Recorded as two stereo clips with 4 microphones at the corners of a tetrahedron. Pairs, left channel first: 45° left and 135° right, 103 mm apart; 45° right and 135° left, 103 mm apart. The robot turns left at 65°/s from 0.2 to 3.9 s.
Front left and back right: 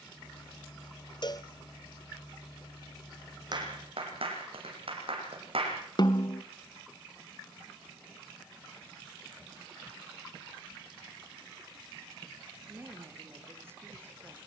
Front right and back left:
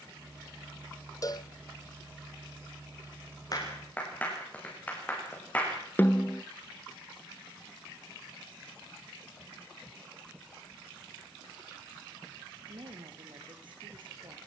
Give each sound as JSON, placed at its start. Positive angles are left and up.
{"t": 1.2, "sound": "a cowbell", "azimuth_deg": 5, "distance_m": 0.9}
{"t": 3.5, "sound": "a clap", "azimuth_deg": -95, "distance_m": 8.5}
{"t": 6.0, "sound": "a snare drum", "azimuth_deg": 20, "distance_m": 1.0}
{"t": 12.7, "sound": "a woman speaking", "azimuth_deg": 160, "distance_m": 4.0}